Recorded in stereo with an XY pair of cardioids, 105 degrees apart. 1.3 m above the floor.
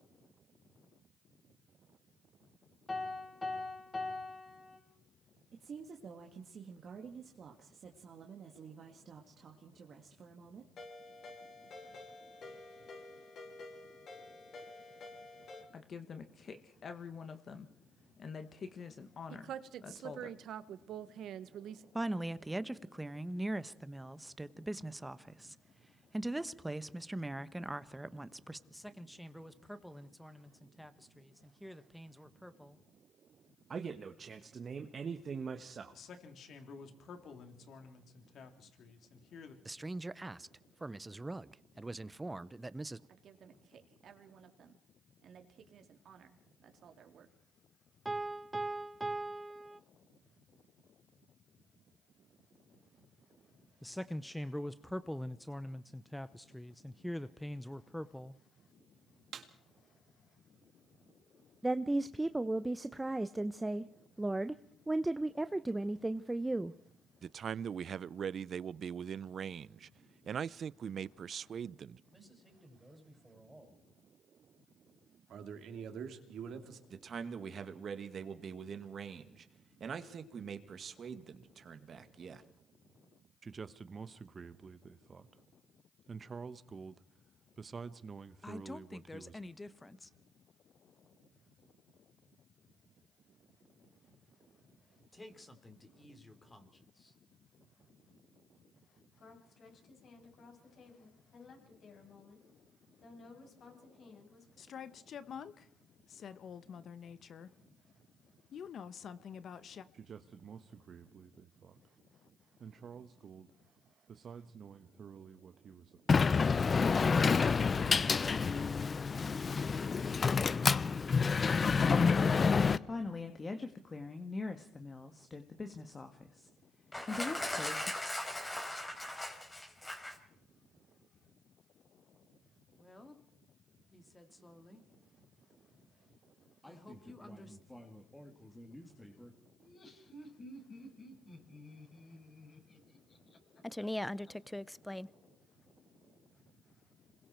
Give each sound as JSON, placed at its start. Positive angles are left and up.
{"t": 2.9, "sound": "a piano", "azimuth_deg": 20, "distance_m": 6.5}
{"t": 5.5, "sound": "a woman speaking", "azimuth_deg": -50, "distance_m": 2.0}
{"t": 10.8, "sound": "a ringtone", "azimuth_deg": 50, "distance_m": 8.0}
{"t": 15.7, "sound": "a woman speaking", "azimuth_deg": 45, "distance_m": 1.8}
{"t": 19.3, "sound": "a woman speaking", "azimuth_deg": -70, "distance_m": 1.3}
{"t": 21.9, "sound": "a woman speaking", "azimuth_deg": -10, "distance_m": 1.1}
{"t": 28.7, "sound": "a man speaking", "azimuth_deg": 0, "distance_m": 1.8}
{"t": 33.7, "sound": "a man speaking", "azimuth_deg": -40, "distance_m": 1.3}
{"t": 35.9, "sound": "a man speaking", "azimuth_deg": 60, "distance_m": 3.5}
{"t": 39.6, "sound": "a man speaking", "azimuth_deg": -15, "distance_m": 0.8}
{"t": 43.1, "sound": "a woman speaking", "azimuth_deg": -60, "distance_m": 3.0}
{"t": 48.0, "sound": "a piano", "azimuth_deg": -15, "distance_m": 0.7}
{"t": 53.8, "sound": "a man speaking", "azimuth_deg": 5, "distance_m": 0.8}
{"t": 59.3, "sound": "a snare drum", "azimuth_deg": -60, "distance_m": 2.0}
{"t": 61.6, "sound": "a woman speaking", "azimuth_deg": -15, "distance_m": 0.7}
{"t": 67.2, "sound": "a man speaking", "azimuth_deg": -50, "distance_m": 0.6}
{"t": 72.1, "sound": "a man speaking", "azimuth_deg": -10, "distance_m": 5.5}
{"t": 75.3, "sound": "a man speaking", "azimuth_deg": -65, "distance_m": 3.0}
{"t": 76.9, "sound": "a man speaking", "azimuth_deg": -45, "distance_m": 2.0}
{"t": 83.4, "sound": "a man speaking", "azimuth_deg": -35, "distance_m": 1.0}
{"t": 88.4, "sound": "a woman speaking", "azimuth_deg": 15, "distance_m": 1.2}
{"t": 95.1, "sound": "a man speaking", "azimuth_deg": 15, "distance_m": 3.5}
{"t": 99.2, "sound": "a woman speaking", "azimuth_deg": 50, "distance_m": 8.5}
{"t": 104.6, "sound": "a woman speaking", "azimuth_deg": 50, "distance_m": 1.1}
{"t": 109.9, "sound": "a man speaking", "azimuth_deg": -50, "distance_m": 1.1}
{"t": 116.1, "sound": "a sliding door", "azimuth_deg": 30, "distance_m": 0.6}
{"t": 122.9, "sound": "a woman speaking", "azimuth_deg": 25, "distance_m": 1.7}
{"t": 126.9, "sound": "crushing", "azimuth_deg": 15, "distance_m": 4.0}
{"t": 132.8, "sound": "a woman speaking", "azimuth_deg": 15, "distance_m": 3.0}
{"t": 136.6, "sound": "a man speaking", "azimuth_deg": 5, "distance_m": 2.5}
{"t": 139.6, "sound": "laughter", "azimuth_deg": 35, "distance_m": 7.0}
{"t": 143.6, "sound": "a woman speaking", "azimuth_deg": 5, "distance_m": 0.5}